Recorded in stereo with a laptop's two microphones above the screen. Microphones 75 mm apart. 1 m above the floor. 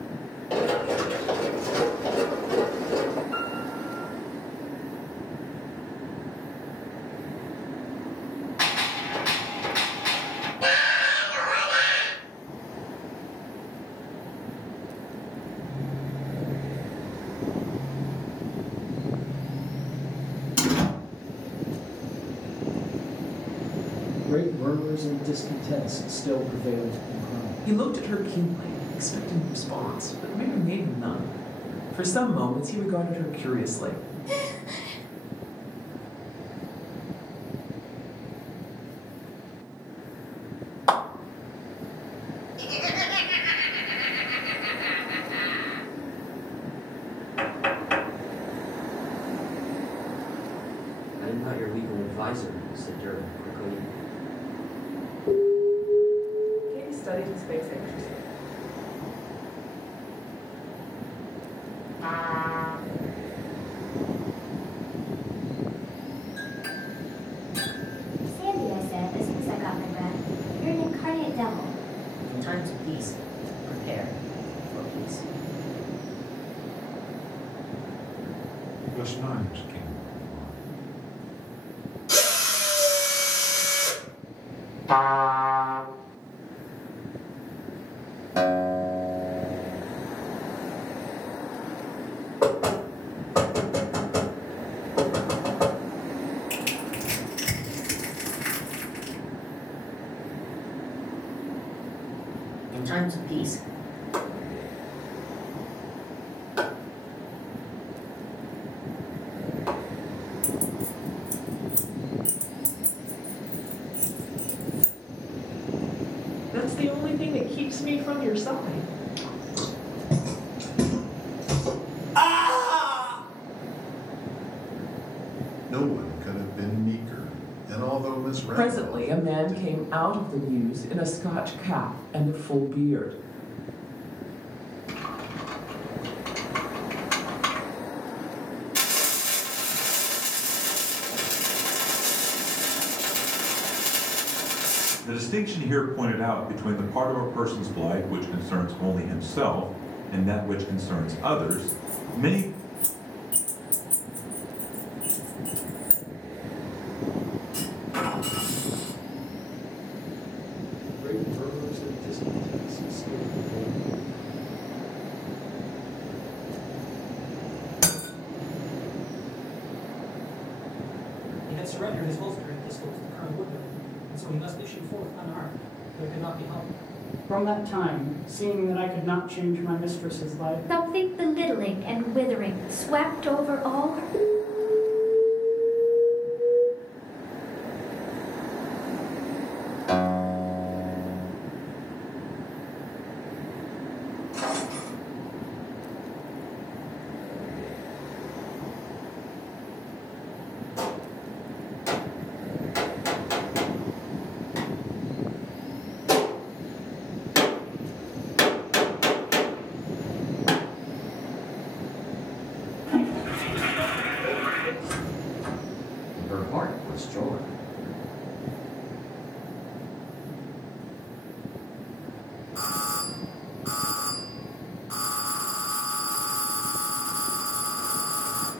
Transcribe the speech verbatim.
Great murmurs and discontents still prevailed in Crumb. He looked at her keenly, expecting a response, but Mary made him none. For some moments, he regarded her curiously. I'm not your legal advisor, said Durden quickly. Katie studied his face anxiously. Sandy, I said, as soon as I got my breath, you're an incarnate devil. In times of peace, prepare for peace. Verse nine, King. In times of peace. That's the only thing that keeps me from your side. Ah! No one could have been meeker. And although Miss Randolph... Presently, a man came out of the mews in a Scotch cap and a full beard. The distinction here pointed out between the part of a person's life which concerns only himself and that which concerns others, many great murmurs and discontents still prevail. He had surrendered his holster and pistol to the Colonel Woodville, and so he must issue forth unarmed, though it could not be helped. From that time, seeing that I could not change my mistress's life, something belittling and withering swept over all her. Her heart was joy.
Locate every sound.
0.5 s running footsteps: 15° left (ahead or behind), 1.6 m; by 3.2 s 45° left (ahead or behind), 1.3 m
3.3 s a piano: 20° left (ahead or behind), 1.0 m
8.6 s a gunshot: 20° left (ahead or behind), 1.1 m
10.6 s a shout: 15° left (ahead or behind), 1.7 m
15.4 s a phone buzzing: 50° left (ahead or behind), 1.3 m
20.6 s a door slam: 15° right (ahead or behind), 1.2 m
24.3 s a man speaking: 40° left (ahead or behind), 0.8 m
27.7 s a woman speaking: 30° left (ahead or behind), 0.6 m
34.3 s a gasp: 30° left (ahead or behind), 0.8 m
40.9 s a clap: 55° left (ahead or behind), 1.5 m
42.6 s laughter: 55° left (ahead or behind), 1.1 m
47.4 s knocking: 15° left (ahead or behind), 0.9 m
51.2 s a man speaking: 75° left (ahead or behind), 0.8 m
55.3 s an alarm: 45° left (ahead or behind), 1.9 m
56.7 s a woman speaking: 10° right (ahead or behind), 0.8 m
62.0 s a trumpet: 40° left (ahead or behind), 0.8 m
66.4 s a clink: 45° left (ahead or behind), 1.5 m
68.3 s a woman speaking: 30° left (ahead or behind), 1.1 m
72.3 s a man speaking: 35° right (ahead or behind), 0.7 m
78.9 s a man speaking: 20° left (ahead or behind), 0.8 m
82.1 s a drill: 50° left (ahead or behind), 0.6 m
84.9 s a trumpet: 70° left (ahead or behind), 0.7 m
88.4 s a guitar: 40° right (ahead or behind), 0.6 m
92.4 s knocking: 45° left (ahead or behind), 1.7 m
96.5 s crushing: 25° left (ahead or behind), 1.8 m
102.7 s a man speaking: 25° right (ahead or behind), 0.8 m
104.1 s chopping: 20° right (ahead or behind), 1.1 m
110.4 s keys jangling: 50° right (ahead or behind), 0.8 m
116.5 s a woman speaking: 15° left (ahead or behind), 0.8 m
119.2 s footsteps: 25° right (ahead or behind), 1.3 m; by 121.8 s 5° right (ahead or behind), 1.2 m
122.2 s a scream: 30° left (ahead or behind), 1.8 m
125.7 s a man speaking: 40° right (ahead or behind), 0.6 m
128.6 s a woman speaking: 30° right (ahead or behind), 0.9 m
134.9 s typing on a keyboard: 40° left (ahead or behind), 2.0 m
138.8 s frying: 20° left (ahead or behind), 0.9 m
145.0 s a man speaking: 50° right (ahead or behind), 0.7 m
151.5 s keys jangling: 85° left, 1.1 m
157.5 s a clunk: 5° left (ahead or behind), 1.6 m
161.0 s a man speaking: 25° left (ahead or behind), 1.7 m
167.8 s breaking glass: 50° left (ahead or behind), 1.3 m
171.5 s a man speaking: 45° left (ahead or behind), 1.9 m
177.3 s a man speaking: 35° left (ahead or behind), 1.7 m
180.7 s a woman speaking: 15° right (ahead or behind), 0.6 m
184.1 s an alarm: 20° right (ahead or behind), 1.1 m
189.9 s a guitar: 5° left (ahead or behind), 0.9 m
194.3 s a drawer: 45° left (ahead or behind), 1.5 m
200.8 s a gunshot: 40° left (ahead or behind), 0.6 m
206.1 s a gunshot: 50° left (ahead or behind), 1.0 m
212.9 s a toilet flushing: 45° left (ahead or behind), 1.2 m
214.8 s a cupboard door: 5° right (ahead or behind), 0.7 m
216.1 s a man speaking: 45° left (ahead or behind), 0.8 m
222.6 s a doorbell: 30° left (ahead or behind), 1.3 m